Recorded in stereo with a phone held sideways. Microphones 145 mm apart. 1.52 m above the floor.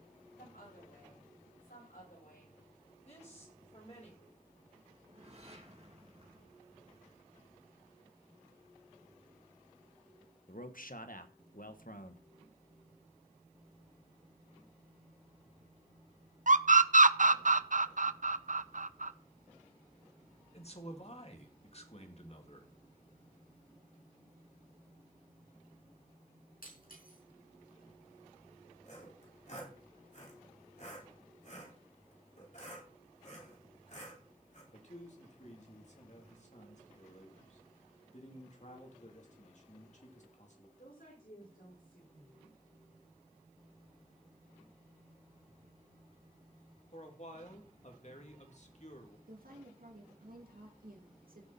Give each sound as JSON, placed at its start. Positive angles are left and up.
{"t": 0.4, "sound": "a woman speaking", "side_deg": 85, "distance_m": 9.0}
{"t": 3.0, "sound": "a woman speaking", "side_deg": 50, "distance_m": 5.0}
{"t": 4.9, "sound": "a whoosh", "side_deg": -45, "distance_m": 2.5}
{"t": 10.5, "sound": "a man speaking", "side_deg": 70, "distance_m": 1.2}
{"t": 16.5, "sound": "a scream", "side_deg": -60, "distance_m": 0.6}
{"t": 20.5, "sound": "a man speaking", "side_deg": 45, "distance_m": 2.0}
{"t": 26.6, "sound": "breaking glass", "side_deg": 75, "distance_m": 6.0}
{"t": 28.9, "sound": "sawing", "side_deg": 55, "distance_m": 4.5}
{"t": 34.7, "sound": "a man speaking", "side_deg": 55, "distance_m": 3.0}
{"t": 40.8, "sound": "a woman speaking", "side_deg": 75, "distance_m": 5.0}
{"t": 46.9, "sound": "a man speaking", "side_deg": 55, "distance_m": 2.5}
{"t": 49.3, "sound": "a woman speaking", "side_deg": -80, "distance_m": 2.5}